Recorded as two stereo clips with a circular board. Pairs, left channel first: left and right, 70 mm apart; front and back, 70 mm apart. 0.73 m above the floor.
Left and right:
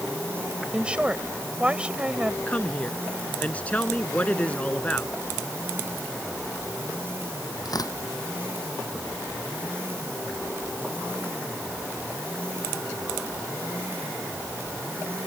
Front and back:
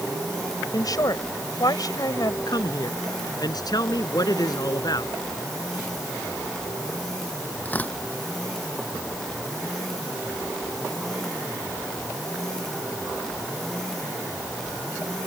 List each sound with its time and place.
0.7 s a woman speaking: 15° right
2.5 s a woman speaking: 20° left
7.7 s tearing paper: 65° left